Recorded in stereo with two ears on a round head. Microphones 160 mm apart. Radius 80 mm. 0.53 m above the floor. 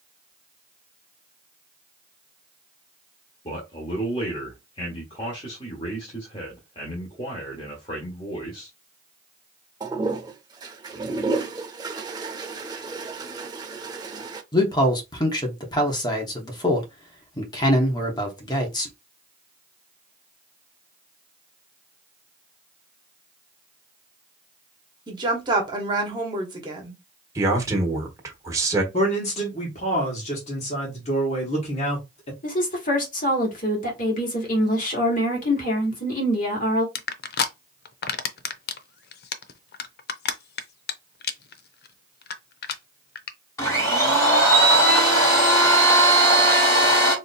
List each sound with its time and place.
3.5 s a man speaking: 30° left (ahead or behind), 1.3 m
9.8 s a toilet flushing: 20° right (ahead or behind), 0.6 m
14.5 s a man speaking: 25° left (ahead or behind), 1.0 m
25.1 s a woman speaking: 25° right (ahead or behind), 1.3 m
27.4 s a man speaking: 20° right (ahead or behind), 1.2 m
28.9 s a man speaking: 35° left (ahead or behind), 1.4 m
32.4 s a woman speaking: 45° left (ahead or behind), 1.8 m
37.0 s crushing: 60° left (ahead or behind), 0.5 m
43.6 s a blender: 15° left (ahead or behind), 1.7 m